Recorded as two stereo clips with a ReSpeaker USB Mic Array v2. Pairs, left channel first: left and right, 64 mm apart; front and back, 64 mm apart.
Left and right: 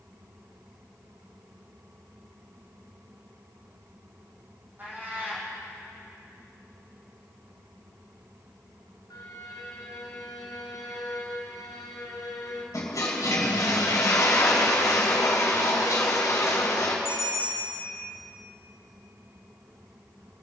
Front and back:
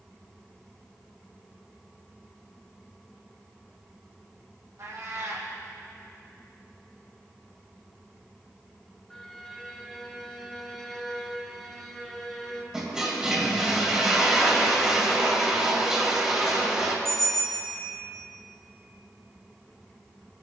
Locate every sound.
4.8 s a cat meowing: 145° right, 4 m
9.1 s a violin: 85° left, 2.5 m
12.7 s a toilet flushing: 100° left, 2.5 m
17.1 s a bell: 85° right, 3.5 m